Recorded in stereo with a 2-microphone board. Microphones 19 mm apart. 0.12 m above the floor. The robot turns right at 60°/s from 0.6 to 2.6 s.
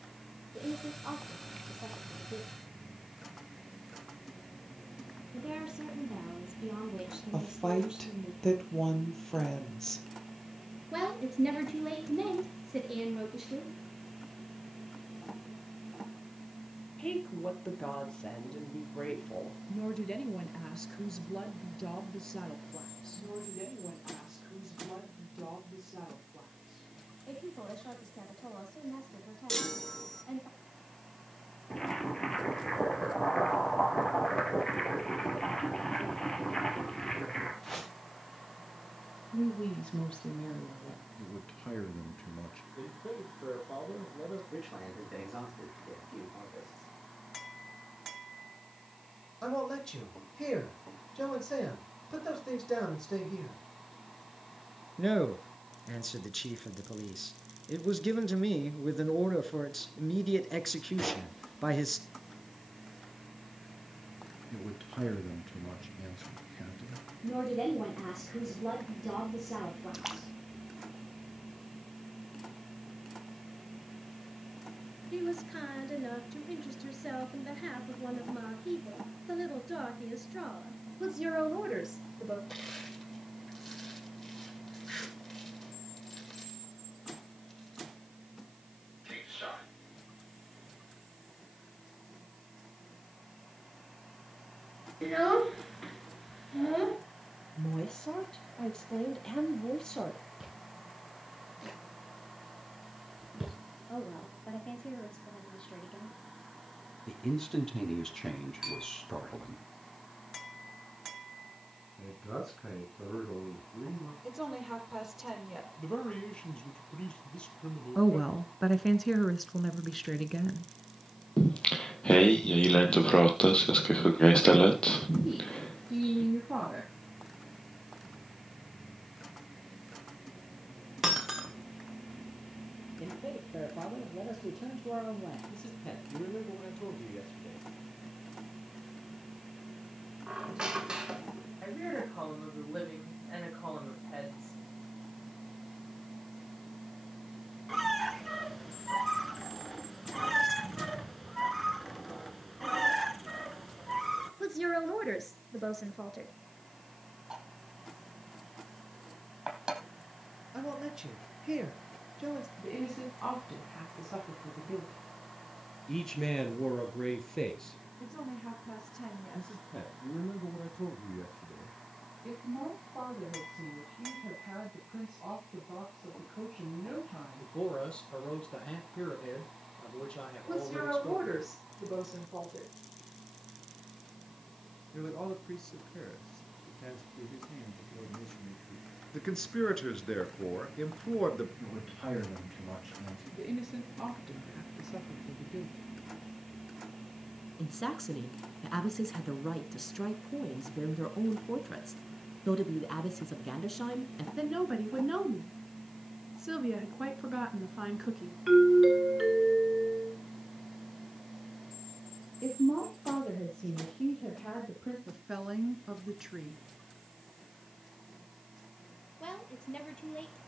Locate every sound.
0.5 s a woman speaking: 50° right (ahead or behind), 4 m; by 2.6 s 5° right (ahead or behind), 4 m
5.3 s a woman speaking: 45° right (ahead or behind), 3.5 m
7.3 s a woman speaking: 20° left (ahead or behind), 2.5 m
10.9 s a woman speaking: 15° right (ahead or behind), 2.5 m
17.0 s a woman speaking: 45° left (ahead or behind), 3 m
19.7 s a woman speaking: 35° left (ahead or behind), 2 m
23.1 s a woman speaking: 20° right (ahead or behind), 7.5 m
27.3 s a woman speaking: 35° left (ahead or behind), 5 m
29.5 s a chime: 25° left (ahead or behind), 1.1 m
31.7 s boiling: 30° left (ahead or behind), 3 m
37.6 s a whoosh: 15° left (ahead or behind), 4 m
39.3 s a woman speaking: 65° left (ahead or behind), 4 m
41.2 s a man speaking: 45° left (ahead or behind), 1.7 m
42.8 s a man speaking: 20° left (ahead or behind), 5.5 m
44.5 s a man speaking: 10° right (ahead or behind), 9.5 m
49.4 s a man speaking: 20° left (ahead or behind), 6 m
55.0 s a man speaking: 10° left (ahead or behind), 1.2 m
61.0 s a gunshot: 50° left (ahead or behind), 3.5 m
64.5 s a man speaking: 10° left (ahead or behind), 1.9 m
67.2 s a woman speaking: 5° right (ahead or behind), 7 m
69.9 s a splash: 20° right (ahead or behind), 0.8 m
75.1 s a woman speaking: 10° left (ahead or behind), 2 m
81.0 s a woman speaking: 25° right (ahead or behind), 2.5 m
82.5 s crushing: 25° left (ahead or behind), 5 m
89.0 s a man speaking: 10° right (ahead or behind), 7 m
95.0 s a child speaking: 10° left (ahead or behind), 1.0 m
97.5 s a woman speaking: 40° left (ahead or behind), 3 m
100.4 s chewing: 30° right (ahead or behind), 8.5 m
103.9 s a woman speaking: 50° left (ahead or behind), 4 m
107.1 s a man speaking: 30° left (ahead or behind), 4 m
108.6 s a bell: 25° right (ahead or behind), 8.5 m
112.0 s a man speaking: 10° left (ahead or behind), 9.5 m
114.2 s a woman speaking: 5° right (ahead or behind), 4 m
115.8 s a man speaking: 60° left (ahead or behind), 3 m
118.0 s a woman speaking: 10° left (ahead or behind), 1.1 m
121.4 s singing: 60° left (ahead or behind), 2 m
125.2 s a woman speaking: 15° right (ahead or behind), 6.5 m
131.0 s breaking glass: 15° right (ahead or behind), 3.5 m
133.0 s a man speaking: 10° right (ahead or behind), 2 m
135.5 s a man speaking: 60° left (ahead or behind), 3.5 m
140.3 s a squeak: 50° right (ahead or behind), 1.9 m
141.6 s a woman speaking: 5° left (ahead or behind), 8.5 m
147.7 s a squeak: 5° left (ahead or behind), 1.2 m
154.4 s a woman speaking: 10° left (ahead or behind), 1.7 m
157.3 s cutlery clinking: 30° right (ahead or behind), 3 m
160.5 s a man speaking: 30° right (ahead or behind), 2 m
162.6 s a woman speaking: 15° left (ahead or behind), 7.5 m
165.9 s a man speaking: 20° left (ahead or behind), 2 m
168.0 s a woman speaking: 25° left (ahead or behind), 3 m
169.3 s a man speaking: 55° left (ahead or behind), 3 m
172.2 s a woman speaking: centre (ahead or behind), 8.5 m
177.4 s a man speaking: 55° left (ahead or behind), 3.5 m
180.5 s a woman speaking: 5° right (ahead or behind), 7 m
184.9 s a man speaking: 25° left (ahead or behind), 2.5 m
189.1 s a man speaking: 25° left (ahead or behind), 1.6 m
191.6 s a man speaking: 15° right (ahead or behind), 8.5 m
193.3 s a woman speaking: 5° right (ahead or behind), 1.9 m
197.6 s a woman speaking: 15° left (ahead or behind), 1.6 m
204.4 s a woman speaking: 25° right (ahead or behind), 1.4 m
208.5 s a doorbell: 10° right (ahead or behind), 2.5 m
212.4 s a woman speaking: 30° left (ahead or behind), 3 m
215.1 s a woman speaking: 25° right (ahead or behind), 1.3 m
219.2 s a woman speaking: 65° left (ahead or behind), 3 m